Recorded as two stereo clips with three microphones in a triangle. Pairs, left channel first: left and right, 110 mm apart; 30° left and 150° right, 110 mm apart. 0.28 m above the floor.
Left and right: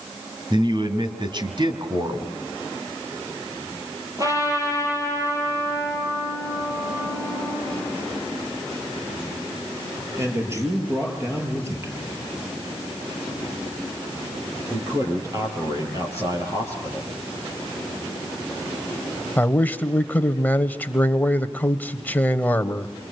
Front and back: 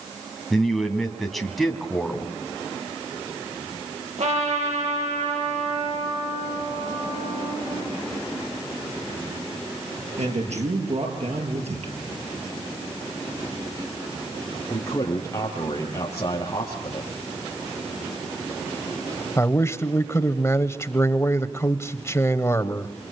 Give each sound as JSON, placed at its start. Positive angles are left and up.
{"t": 0.5, "sound": "a man speaking", "azimuth_deg": -60, "distance_m": 2.5}
{"t": 4.2, "sound": "a trumpet", "azimuth_deg": -150, "distance_m": 9.5}
{"t": 10.2, "sound": "a man speaking", "azimuth_deg": -155, "distance_m": 7.0}
{"t": 14.7, "sound": "a man speaking", "azimuth_deg": -30, "distance_m": 6.5}
{"t": 19.4, "sound": "a man speaking", "azimuth_deg": 40, "distance_m": 1.1}